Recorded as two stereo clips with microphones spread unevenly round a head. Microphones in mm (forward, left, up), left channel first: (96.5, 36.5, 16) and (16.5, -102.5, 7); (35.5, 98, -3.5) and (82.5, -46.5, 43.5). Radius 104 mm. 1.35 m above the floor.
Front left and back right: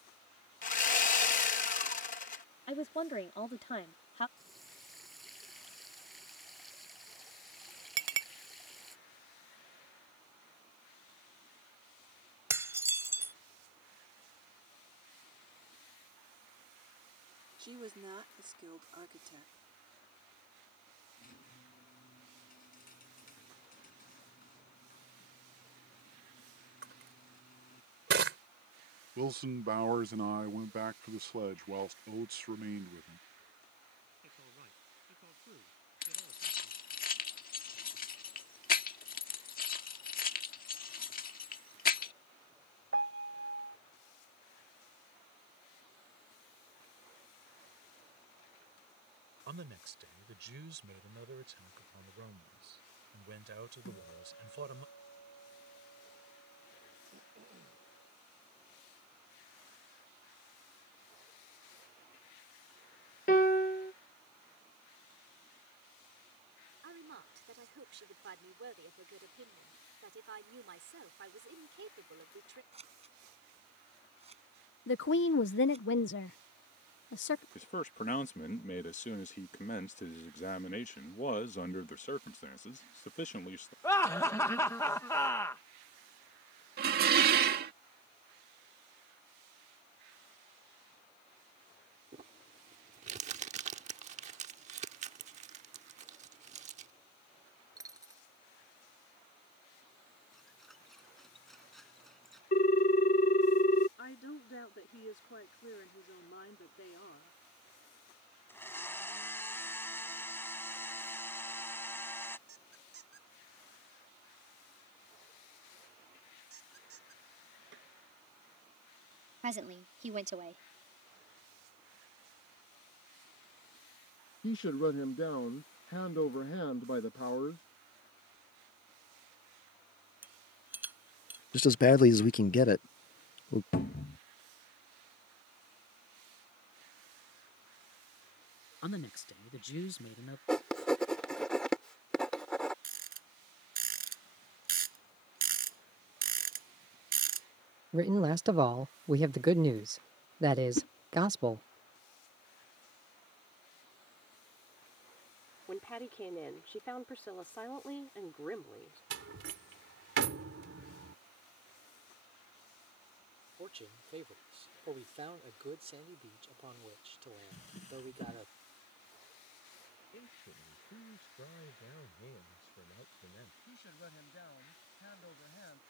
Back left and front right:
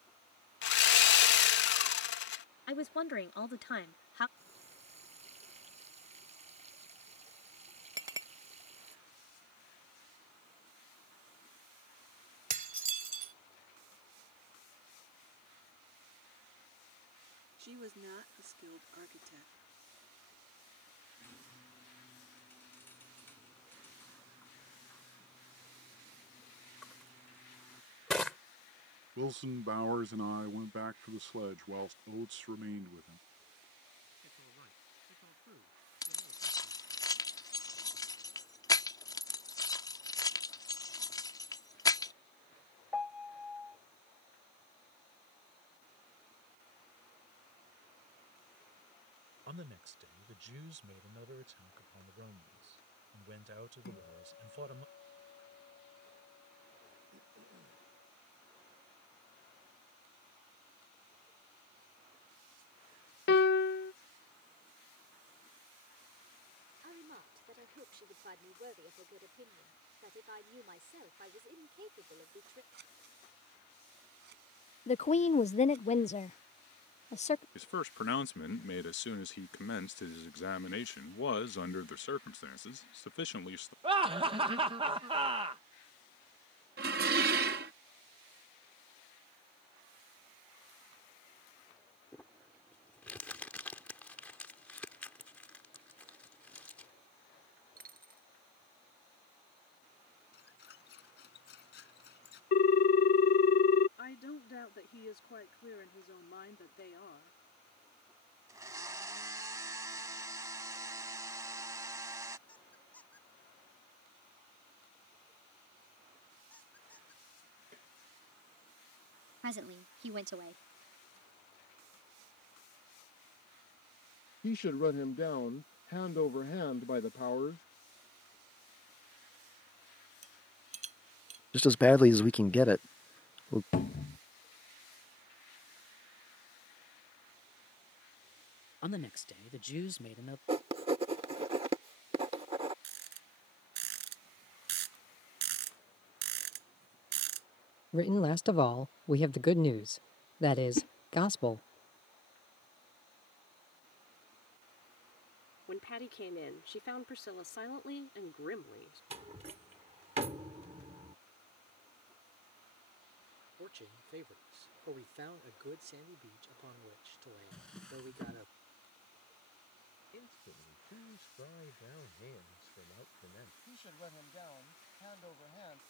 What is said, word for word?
I was wondering all the time, how... She was not a skilled architect. Wilson, Bowers, and I went back to the sledge whilst Oates remained with him. It's all right. It's all true. On the next day, the Jews made another attack upon the Romans, and went out of the walls and fought among... She would find me worthy of her good opinion, but if I knew myself, I was incapable of betraying. The Queen was then at Windsor. A circ- His first pronouncement, made as soon as he commenced his examination, was, under the circumstances, sufficiently... Sl- that he is quite clear in his own mind that they are. Presently, he went away. He should run him down, hand over hand, by the powers. Just as badly as we can get it. We'll... On the next day, the Jews made another... Written last of all, we have the good news. That is, gospel. When Patty came in, she found Priscilla silently and grimly. Fortune favored us, for we found a good sandy beach upon which to land, though we got a... Instantly, two strong brown hands from out the net. He should run him down, hand over hand.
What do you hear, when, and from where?
0.6 s sawing: 115° left
2.7 s a woman speaking: 125° left
4.4 s a running tap: 30° right
8.0 s a clink: 140° right
12.5 s dishes clattering: 45° right
17.6 s a woman speaking: 60° right
21.2 s a squeak: 30° left
26.8 s crushing: 165° right
29.2 s a man speaking: 100° right
34.2 s a man speaking: 90° right
36.0 s keys jangling: 35° left
42.9 s a piano: 155° right
49.5 s a man speaking: 110° right
53.9 s a guitar: 90° left
57.1 s throat clearing: 85° right
63.3 s a piano: 115° left
66.8 s a woman speaking: 125° right
72.7 s scissors: 70° right
74.9 s a woman speaking: 60° left
77.5 s a man speaking: 120° left
83.8 s laughter: 15° right
86.8 s dishes clattering: 100° right
92.1 s crumpling: 150° right
97.8 s a dropped coin: 50° right
100.3 s a squeak: 150° left
102.5 s a ringtone: 80° left
104.0 s a woman speaking: 95° left
108.5 s a blender: 15° right
112.5 s a squeak: 165° right
117.7 s a snare drum: 125° right
119.4 s a woman speaking: 80° right
124.4 s a man speaking: 95° left
130.2 s a rattle: 40° right
131.5 s a man speaking: 25° left
133.7 s a cupboard door: 70° left
138.8 s a man speaking: 80° left
140.5 s writing: 25° right
142.8 s a rattle: 90° right
147.9 s a man speaking: 170° left
150.8 s a whoosh: 75° left
155.7 s a woman speaking: 140° left
159.1 s a door slam: 135° right
163.6 s a man speaking: 65° right
167.5 s a drawer: 20° left
170.1 s a man speaking: 95° left
173.7 s a man speaking: 50° left